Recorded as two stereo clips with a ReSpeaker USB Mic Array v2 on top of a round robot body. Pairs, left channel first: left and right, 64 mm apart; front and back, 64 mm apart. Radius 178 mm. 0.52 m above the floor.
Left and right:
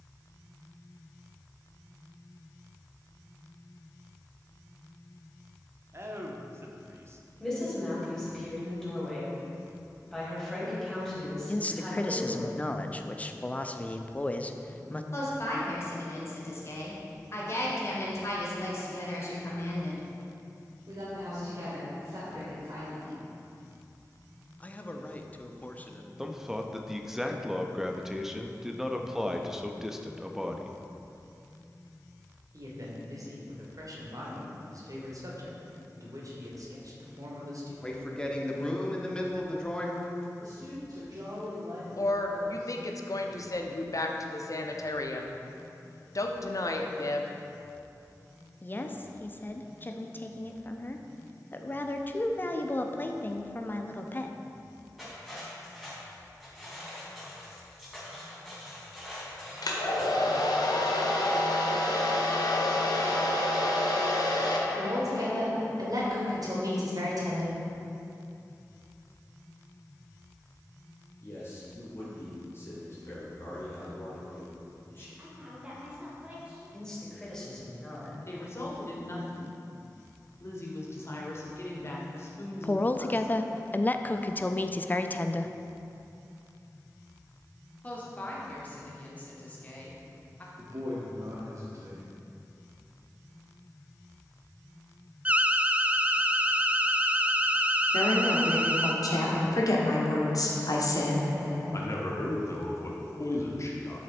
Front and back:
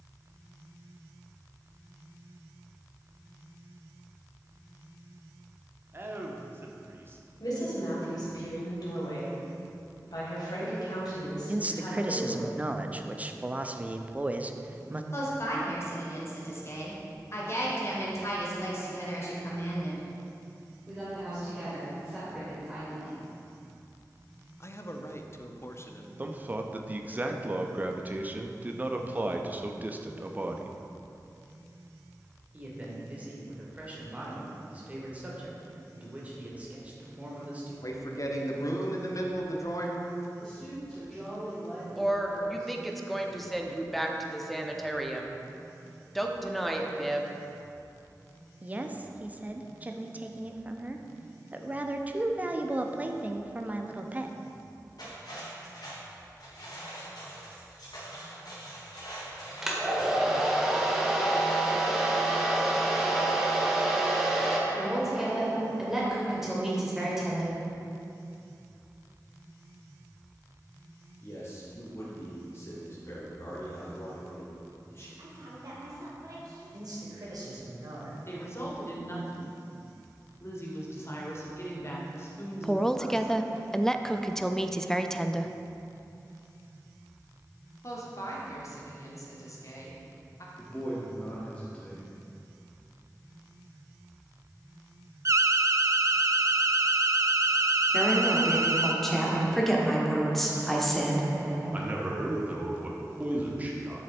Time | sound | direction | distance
5.9 | a man speaking | 130° right | 1.5 m
7.4 | a woman speaking | 10° left | 3.5 m
11.5 | a man speaking | 135° left | 0.8 m
15.1 | a woman speaking | 45° left | 2.5 m
20.9 | a woman speaking | 105° right | 3 m
24.6 | a man speaking | 30° left | 1.0 m
26.2 | a man speaking | 165° right | 1.0 m
32.5 | a man speaking | 115° right | 2.5 m
37.8 | a man speaking | 15° left | 1.6 m
40.4 | a woman speaking | 90° right | 2.5 m
42.0 | a woman speaking | 85° left | 1.1 m
48.6 | a woman speaking | 130° left | 1.0 m
55.0 | cutlery clinking | straight ahead | 3.5 m
59.6 | a hair dryer | 95° left | 1.4 m
64.7 | a woman speaking | 100° right | 3 m
71.2 | a man speaking | 45° left | 3 m
75.2 | a woman speaking | 160° right | 3 m
76.7 | a man speaking | 170° left | 3 m
78.3 | a woman speaking | 45° left | 2 m
82.6 | a woman speaking | 75° left | 0.7 m
87.8 | a woman speaking | 25° left | 2 m
90.5 | a man speaking | 70° right | 1.6 m
95.2 | an alarm | 155° right | 0.7 m
97.9 | a woman speaking | 85° left | 1.8 m
101.7 | a man speaking | 115° left | 1.6 m